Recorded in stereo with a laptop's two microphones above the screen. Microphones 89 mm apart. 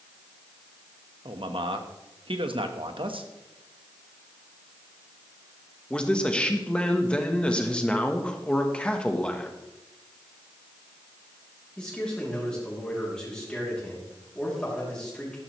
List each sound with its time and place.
1.2 s a man speaking: 80° right, 1.2 m
5.9 s a man speaking: 10° left (ahead or behind), 1.1 m
11.8 s a man speaking: 10° left (ahead or behind), 3 m